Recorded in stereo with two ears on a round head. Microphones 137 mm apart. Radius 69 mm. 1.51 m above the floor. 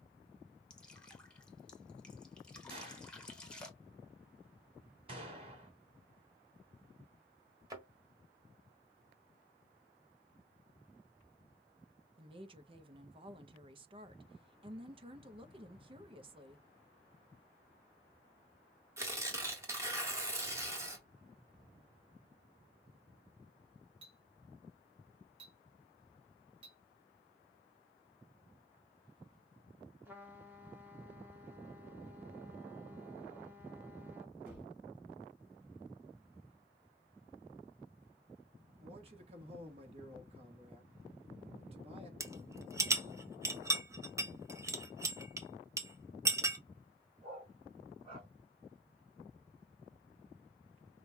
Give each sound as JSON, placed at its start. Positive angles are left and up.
{"t": 0.7, "sound": "dripping", "side_deg": 5, "distance_m": 1.1}
{"t": 2.7, "sound": "a gunshot", "side_deg": -40, "distance_m": 2.0}
{"t": 7.7, "sound": "a thud", "side_deg": -25, "distance_m": 1.4}
{"t": 12.2, "sound": "a woman speaking", "side_deg": -35, "distance_m": 0.8}
{"t": 19.0, "sound": "tearing paper", "side_deg": -20, "distance_m": 1.5}
{"t": 24.0, "sound": "a clink", "side_deg": -40, "distance_m": 1.7}
{"t": 30.1, "sound": "a trumpet", "side_deg": -15, "distance_m": 1.3}
{"t": 34.5, "sound": "a gunshot", "side_deg": -15, "distance_m": 2.0}
{"t": 38.8, "sound": "a man speaking", "side_deg": -40, "distance_m": 1.6}
{"t": 42.2, "sound": "a rattle", "side_deg": -20, "distance_m": 0.7}
{"t": 47.2, "sound": "a dog barking", "side_deg": -35, "distance_m": 2.5}